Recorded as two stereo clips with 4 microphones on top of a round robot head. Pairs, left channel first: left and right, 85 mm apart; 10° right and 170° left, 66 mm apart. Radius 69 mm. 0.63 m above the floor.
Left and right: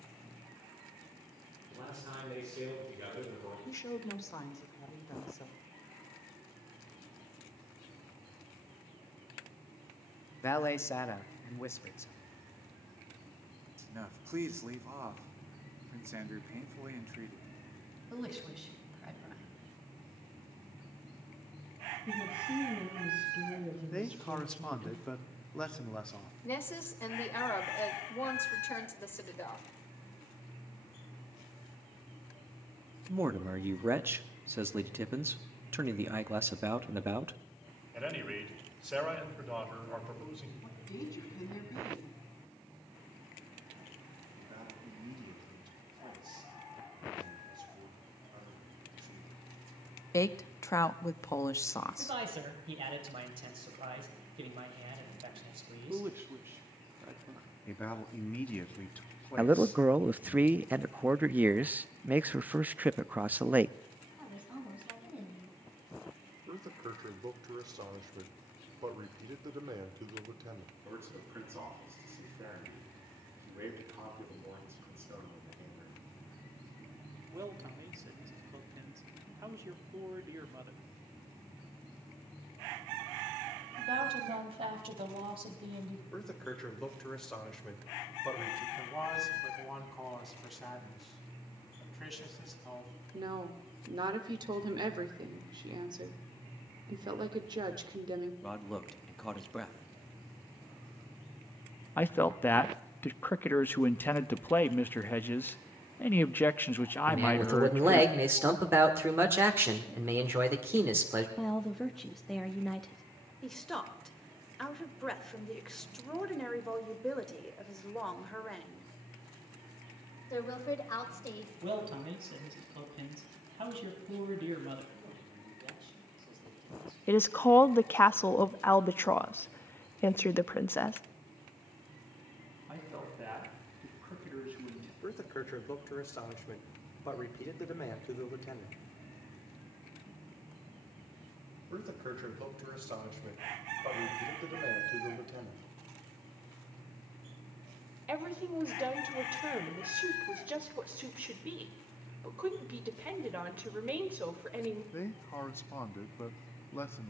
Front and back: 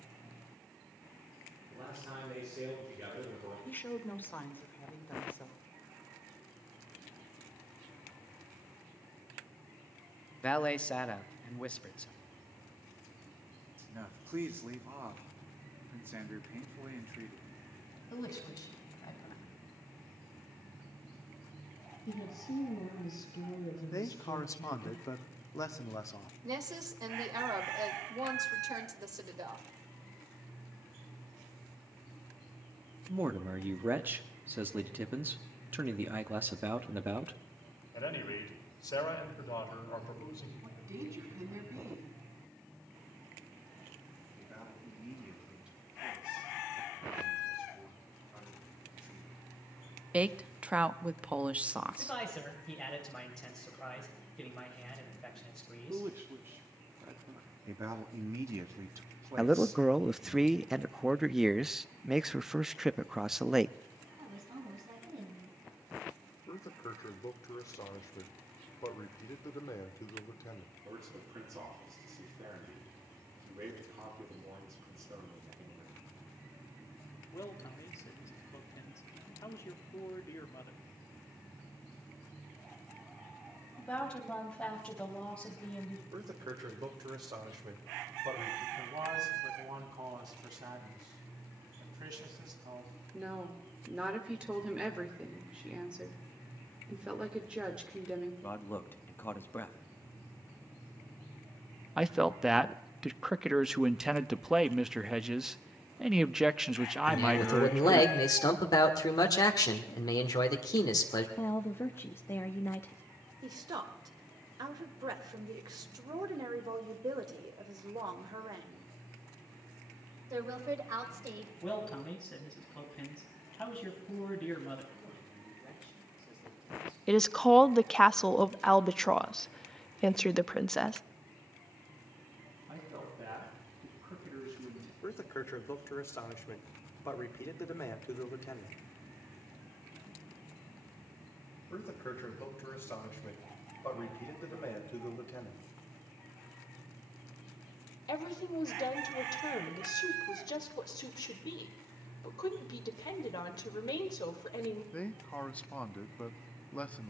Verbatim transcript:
Last time they sailed together, the boy... He showed no signs of having done so. Valet sat up and whispered something. It's enough. Please leave off. Prince Andrew painfully entreated. Foolish wish, cried Brian. They corresponded, but less and less often. Nessus and the Arab at once returned to the citadel. Mortimer, you wretch, says Lady Tippins, turning the eyeglass about and about. At any rate, Sarah and her daughter are proposing. What danger can there be? Without immediately baked trout with Polish sauce. Goodbye, sir, he added to my intense surprise, giving my hand an affectionate squeeze. Foolish wish. A battle immediately took place. A little girl of three and a quarter years makes her first trip across a lake. Father's almost like an Indian. Bertha Kircher looked her astonishment, but repeated the demand to the lieutenant. Over to the Prince's office to see Fahrenheit. He waved a copy of the morning's Princetonian at Henry. Well, Tommy, said Missus Cloakpins, how is your poor dear mother? About a month after the loss of the Indian. Bertha Kircher looked her astonishment, but repeated. There was but one cause for sadness. Patricius's health. No, not if you told him everything, she answered, and felt like a judge condemning. Rod looked and caught his breath. I felt that, to cricketers who intended to play, Mister Hedges, any objections which I might urge... with a wooden leg may stump about through much action, and may enjoy the keenest pleasure. By all the virtues, they are united. He stopped, out of breath from the extraordinary volubility of his long harangue. Sir Wilfrid outstayed. Well, Tommy, said Missus Cloakpins, how is your poor dear mother? It is called the Castle of Albatross, answered the princess. I felt that, to cricketers who intend... Bertha Kircher looked her astonishment, but repeated the demand to the lieutenant. Bertha Kircher looked her astonishment, but repeated the demand to the lieutenant. Everything was done to a term, and the soup was just what soup should be, but couldn't be depended on to remain so for any... They corresponded, but less and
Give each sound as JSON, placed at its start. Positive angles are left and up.
{"t": 1.7, "sound": "a man speaking", "azimuth_deg": -140, "distance_m": 9.5}
{"t": 3.6, "sound": "a woman speaking", "azimuth_deg": 45, "distance_m": 2.0}
{"t": 10.4, "sound": "a man speaking", "azimuth_deg": 50, "distance_m": 1.0}
{"t": 13.8, "sound": "a man speaking", "azimuth_deg": -140, "distance_m": 1.7}
{"t": 18.1, "sound": "a woman speaking", "azimuth_deg": -10, "distance_m": 5.0}
{"t": 22.1, "sound": "a woman speaking", "azimuth_deg": -15, "distance_m": 7.5}
{"t": 23.9, "sound": "a man speaking", "azimuth_deg": 10, "distance_m": 1.3}
{"t": 26.4, "sound": "a woman speaking", "azimuth_deg": 150, "distance_m": 2.5}
{"t": 33.1, "sound": "a man speaking", "azimuth_deg": -145, "distance_m": 1.1}
{"t": 37.9, "sound": "a man speaking", "azimuth_deg": -10, "distance_m": 4.5}
{"t": 40.6, "sound": "a woman speaking", "azimuth_deg": 135, "distance_m": 7.5}
{"t": 44.4, "sound": "a man speaking", "azimuth_deg": -115, "distance_m": 5.0}
{"t": 50.1, "sound": "a woman speaking", "azimuth_deg": 110, "distance_m": 0.9}
{"t": 52.0, "sound": "a man speaking", "azimuth_deg": -95, "distance_m": 3.5}
{"t": 55.9, "sound": "a woman speaking", "azimuth_deg": -145, "distance_m": 1.2}
{"t": 57.7, "sound": "a man speaking", "azimuth_deg": 155, "distance_m": 1.4}
{"t": 59.4, "sound": "a man speaking", "azimuth_deg": -120, "distance_m": 0.5}
{"t": 64.2, "sound": "a woman speaking", "azimuth_deg": -165, "distance_m": 6.0}
{"t": 66.5, "sound": "a man speaking", "azimuth_deg": -50, "distance_m": 1.6}
{"t": 70.8, "sound": "a man speaking", "azimuth_deg": -150, "distance_m": 7.5}
{"t": 77.3, "sound": "a man speaking", "azimuth_deg": -45, "distance_m": 1.9}
{"t": 83.8, "sound": "a woman speaking", "azimuth_deg": -90, "distance_m": 3.5}
{"t": 86.1, "sound": "a man speaking", "azimuth_deg": 175, "distance_m": 3.0}
{"t": 88.8, "sound": "a man speaking", "azimuth_deg": 180, "distance_m": 5.5}
{"t": 93.1, "sound": "a woman speaking", "azimuth_deg": -115, "distance_m": 1.9}
{"t": 98.4, "sound": "a man speaking", "azimuth_deg": 5, "distance_m": 1.3}
{"t": 102.0, "sound": "a man speaking", "azimuth_deg": 100, "distance_m": 0.8}
{"t": 107.1, "sound": "a man speaking", "azimuth_deg": -25, "distance_m": 1.7}
{"t": 111.4, "sound": "a woman speaking", "azimuth_deg": 5, "distance_m": 1.0}
{"t": 113.4, "sound": "a woman speaking", "azimuth_deg": 175, "distance_m": 2.5}
{"t": 120.3, "sound": "a woman speaking", "azimuth_deg": 140, "distance_m": 3.0}
{"t": 121.6, "sound": "a man speaking", "azimuth_deg": -90, "distance_m": 4.5}
{"t": 124.9, "sound": "a man speaking", "azimuth_deg": -110, "distance_m": 7.0}
{"t": 127.1, "sound": "a woman speaking", "azimuth_deg": 65, "distance_m": 0.6}
{"t": 132.7, "sound": "a man speaking", "azimuth_deg": -160, "distance_m": 5.0}
{"t": 135.0, "sound": "a man speaking", "azimuth_deg": 30, "distance_m": 2.0}
{"t": 141.7, "sound": "a man speaking", "azimuth_deg": -70, "distance_m": 4.0}
{"t": 148.1, "sound": "a woman speaking", "azimuth_deg": -20, "distance_m": 2.0}
{"t": 154.9, "sound": "a man speaking", "azimuth_deg": 45, "distance_m": 1.0}